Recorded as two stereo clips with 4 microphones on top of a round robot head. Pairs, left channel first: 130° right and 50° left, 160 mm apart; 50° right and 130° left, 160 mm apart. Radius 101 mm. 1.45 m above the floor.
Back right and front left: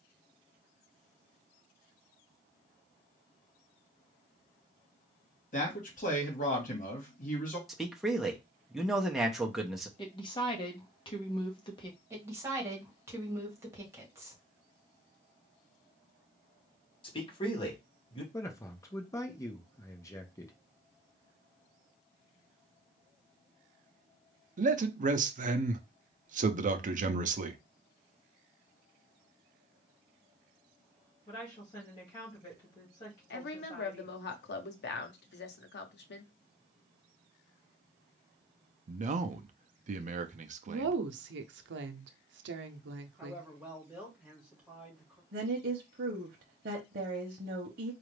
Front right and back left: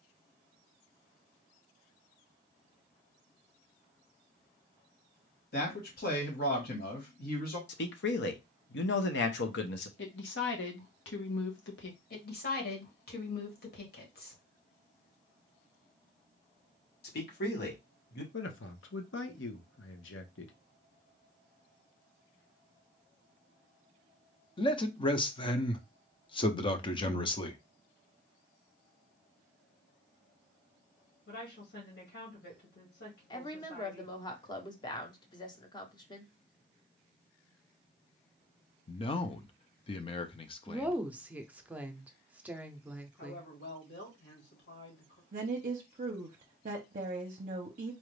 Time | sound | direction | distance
5.5 | a man speaking | 85° right | 1.6 m
7.7 | a man speaking | 35° right | 0.8 m
10.0 | a woman speaking | 65° right | 1.1 m
12.1 | a woman speaking | 25° right | 1.7 m
17.0 | a man speaking | 70° right | 1.5 m
18.3 | a man speaking | 55° right | 0.7 m
24.6 | a man speaking | 10° left | 0.6 m
31.3 | a woman speaking | 65° right | 2.5 m
33.3 | a woman speaking | 115° right | 0.9 m
38.9 | a man speaking | 5° left | 0.5 m
40.7 | a woman speaking | 45° left | 0.7 m
43.2 | a man speaking | 35° right | 2.5 m
45.3 | a woman speaking | 90° left | 0.7 m